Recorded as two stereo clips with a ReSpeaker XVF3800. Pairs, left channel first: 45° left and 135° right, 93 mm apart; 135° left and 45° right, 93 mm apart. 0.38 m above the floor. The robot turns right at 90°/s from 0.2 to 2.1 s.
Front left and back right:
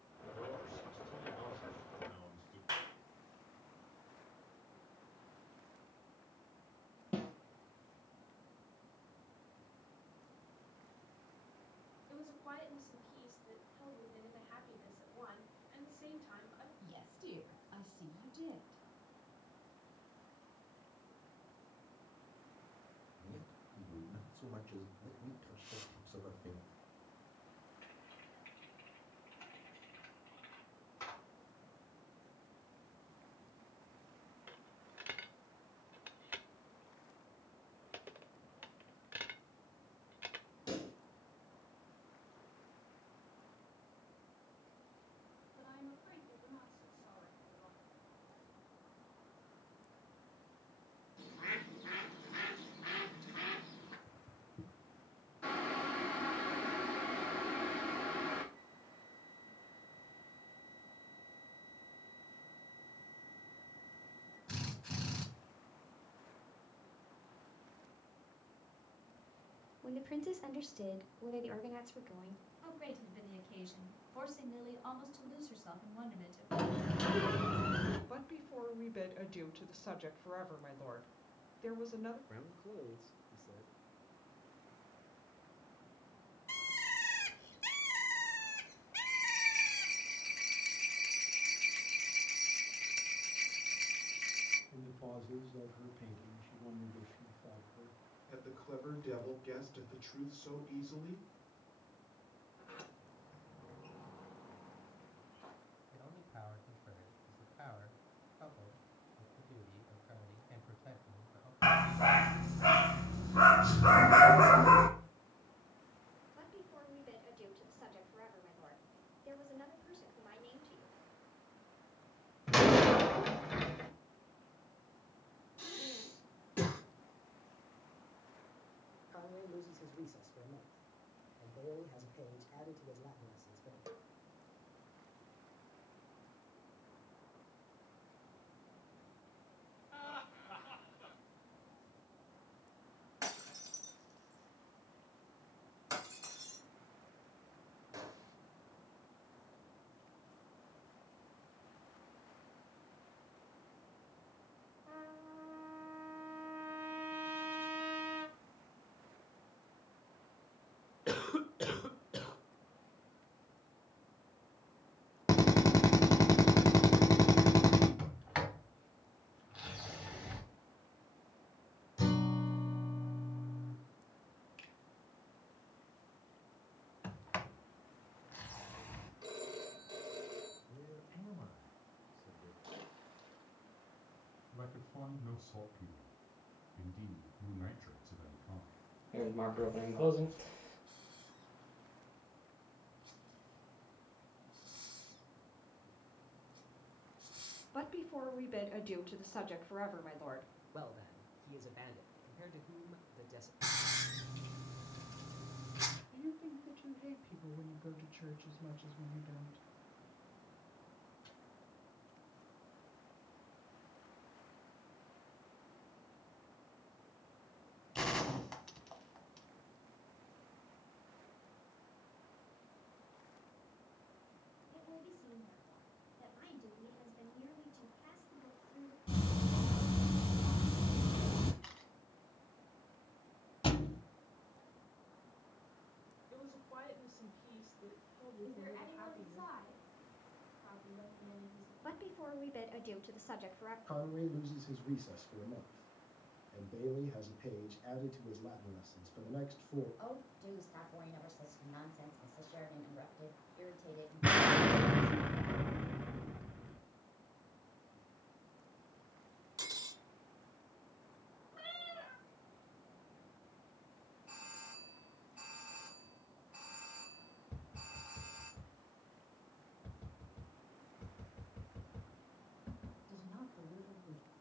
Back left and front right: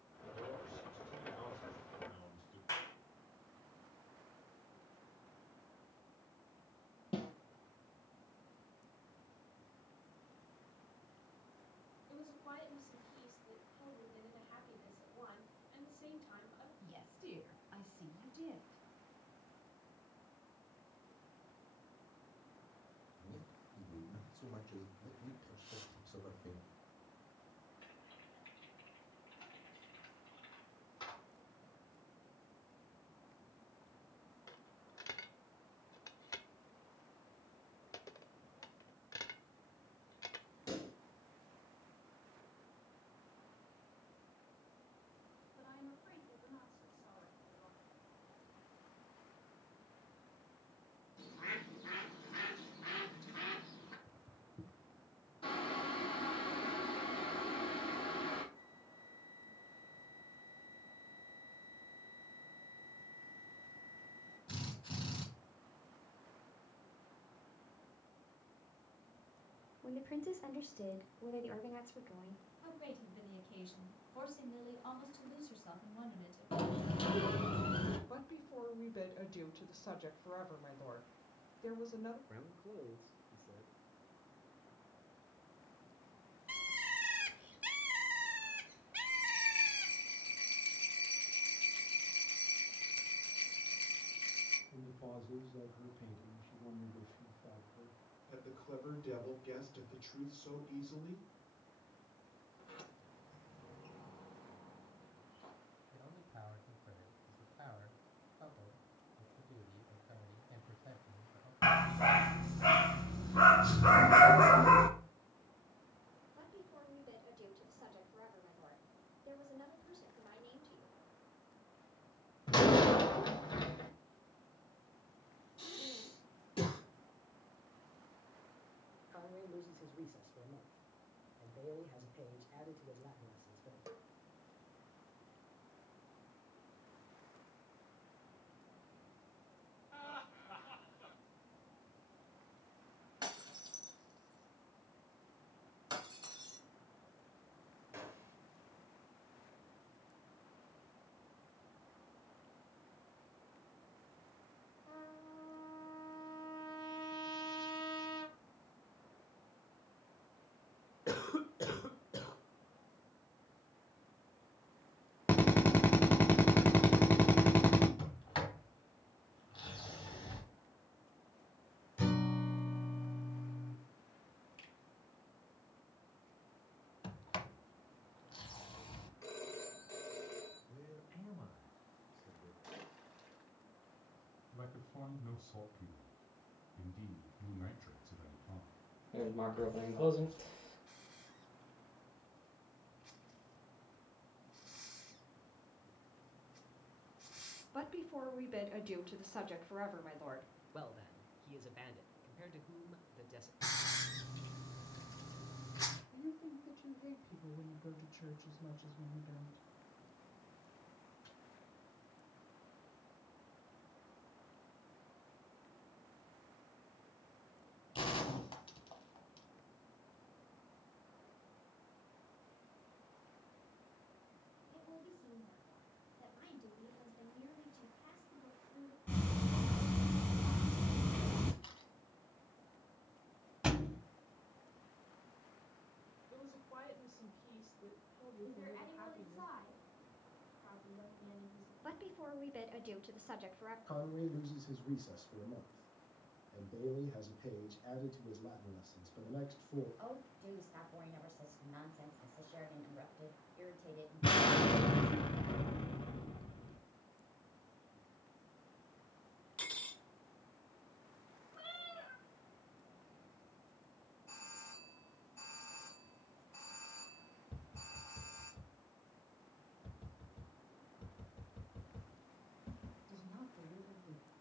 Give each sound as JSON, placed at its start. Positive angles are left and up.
{"t": 0.3, "sound": "a man speaking", "azimuth_deg": -35, "distance_m": 3.5}
{"t": 2.7, "sound": "a clap", "azimuth_deg": -175, "distance_m": 1.9}
{"t": 7.1, "sound": "a snare drum", "azimuth_deg": 120, "distance_m": 2.0}
{"t": 12.1, "sound": "a woman speaking", "azimuth_deg": 135, "distance_m": 2.5}
{"t": 16.8, "sound": "a woman speaking", "azimuth_deg": -110, "distance_m": 1.8}
{"t": 23.2, "sound": "a man speaking", "azimuth_deg": 170, "distance_m": 1.8}
{"t": 25.6, "sound": "a whoosh", "azimuth_deg": 125, "distance_m": 3.5}
{"t": 27.8, "sound": "typing on a keyboard", "azimuth_deg": 105, "distance_m": 3.0}
{"t": 34.5, "sound": "a dropped coin", "azimuth_deg": 165, "distance_m": 0.6}
{"t": 40.7, "sound": "a pop", "azimuth_deg": 85, "distance_m": 3.0}
{"t": 45.6, "sound": "a woman speaking", "azimuth_deg": 90, "distance_m": 3.5}
{"t": 51.2, "sound": "a bird", "azimuth_deg": 90, "distance_m": 2.5}
{"t": 54.1, "sound": "footsteps", "azimuth_deg": 10, "distance_m": 0.8}
{"t": 55.4, "sound": "boiling", "azimuth_deg": 120, "distance_m": 3.0}
{"t": 58.5, "sound": "a flute", "azimuth_deg": 135, "distance_m": 2.5}
{"t": 64.5, "sound": "a drill", "azimuth_deg": 130, "distance_m": 2.5}
{"t": 69.8, "sound": "a woman speaking", "azimuth_deg": 155, "distance_m": 1.2}
{"t": 72.6, "sound": "a woman speaking", "azimuth_deg": 145, "distance_m": 2.5}
{"t": 76.5, "sound": "a sliding door", "azimuth_deg": 125, "distance_m": 1.1}
{"t": 78.1, "sound": "a woman speaking", "azimuth_deg": 125, "distance_m": 1.2}
{"t": 82.3, "sound": "a man speaking", "azimuth_deg": -20, "distance_m": 0.9}
{"t": 86.5, "sound": "a bird", "azimuth_deg": 10, "distance_m": 0.7}
{"t": 89.1, "sound": "a bell", "azimuth_deg": 140, "distance_m": 0.6}
{"t": 94.7, "sound": "a man speaking", "azimuth_deg": 135, "distance_m": 2.0}
{"t": 98.3, "sound": "a man speaking", "azimuth_deg": 120, "distance_m": 3.5}
{"t": 102.6, "sound": "a sliding door", "azimuth_deg": 115, "distance_m": 2.0}
{"t": 105.9, "sound": "a man speaking", "azimuth_deg": -55, "distance_m": 2.0}
{"t": 111.6, "sound": "a dog barking", "azimuth_deg": 90, "distance_m": 1.4}
{"t": 116.4, "sound": "a woman speaking", "azimuth_deg": -60, "distance_m": 2.0}
{"t": 122.5, "sound": "a door slam", "azimuth_deg": 135, "distance_m": 1.0}
{"t": 125.6, "sound": "breathing", "azimuth_deg": 120, "distance_m": 3.0}
{"t": 129.1, "sound": "a man speaking", "azimuth_deg": 15, "distance_m": 1.2}
{"t": 133.9, "sound": "a snare drum", "azimuth_deg": -90, "distance_m": 0.5}
{"t": 139.9, "sound": "laughter", "azimuth_deg": 95, "distance_m": 0.9}
{"t": 143.2, "sound": "breaking glass", "azimuth_deg": -80, "distance_m": 1.7}
{"t": 147.9, "sound": "a gunshot", "azimuth_deg": -100, "distance_m": 0.8}
{"t": 154.9, "sound": "a trumpet", "azimuth_deg": 160, "distance_m": 1.1}
{"t": 161.1, "sound": "a cough", "azimuth_deg": 125, "distance_m": 0.9}
{"t": 165.3, "sound": "a drill", "azimuth_deg": 75, "distance_m": 0.7}
{"t": 168.0, "sound": "a sliding door", "azimuth_deg": 145, "distance_m": 2.5}
{"t": 172.0, "sound": "a guitar", "azimuth_deg": 70, "distance_m": 1.8}
{"t": 174.6, "sound": "a finger snap", "azimuth_deg": 130, "distance_m": 3.5}
{"t": 177.0, "sound": "a sliding door", "azimuth_deg": 115, "distance_m": 0.8}
{"t": 179.2, "sound": "a phone ringing", "azimuth_deg": -170, "distance_m": 1.9}
{"t": 180.7, "sound": "a man speaking", "azimuth_deg": 45, "distance_m": 1.0}
{"t": 182.6, "sound": "a splash", "azimuth_deg": -125, "distance_m": 1.5}
{"t": 184.5, "sound": "a man speaking", "azimuth_deg": 90, "distance_m": 3.5}
{"t": 189.1, "sound": "writing", "azimuth_deg": 115, "distance_m": 2.5}
{"t": 190.9, "sound": "a hiss", "azimuth_deg": -125, "distance_m": 2.5}
{"t": 197.7, "sound": "a woman speaking", "azimuth_deg": 5, "distance_m": 1.2}
{"t": 200.7, "sound": "a man speaking", "azimuth_deg": -115, "distance_m": 0.9}
{"t": 203.6, "sound": "a hiss", "azimuth_deg": 175, "distance_m": 1.9}
{"t": 206.1, "sound": "a woman speaking", "azimuth_deg": 165, "distance_m": 1.2}
{"t": 211.2, "sound": "a microwave", "azimuth_deg": 85, "distance_m": 3.0}
{"t": 217.9, "sound": "a gunshot", "azimuth_deg": 130, "distance_m": 1.3}
{"t": 224.7, "sound": "a woman speaking", "azimuth_deg": 105, "distance_m": 3.0}
{"t": 229.1, "sound": "ticking", "azimuth_deg": 65, "distance_m": 1.8}
{"t": 231.6, "sound": "a camera shutter", "azimuth_deg": 125, "distance_m": 1.6}
{"t": 233.6, "sound": "a thud", "azimuth_deg": 35, "distance_m": 0.8}
{"t": 236.3, "sound": "a woman speaking", "azimuth_deg": 100, "distance_m": 1.1}
{"t": 238.4, "sound": "a woman speaking", "azimuth_deg": 90, "distance_m": 3.0}
{"t": 241.8, "sound": "a woman speaking", "azimuth_deg": 10, "distance_m": 0.9}
{"t": 243.9, "sound": "a man speaking", "azimuth_deg": 120, "distance_m": 2.5}
{"t": 250.0, "sound": "a woman speaking", "azimuth_deg": 10, "distance_m": 1.4}
{"t": 254.2, "sound": "an explosion", "azimuth_deg": 150, "distance_m": 0.7}
{"t": 259.6, "sound": "cutlery clinking", "azimuth_deg": -155, "distance_m": 0.6}
{"t": 261.5, "sound": "a cat meowing", "azimuth_deg": 130, "distance_m": 3.5}
{"t": 264.3, "sound": "a doorbell", "azimuth_deg": 165, "distance_m": 1.7}
{"t": 267.5, "sound": "tapping", "azimuth_deg": 115, "distance_m": 3.0}
{"t": 273.1, "sound": "a woman speaking", "azimuth_deg": -80, "distance_m": 1.7}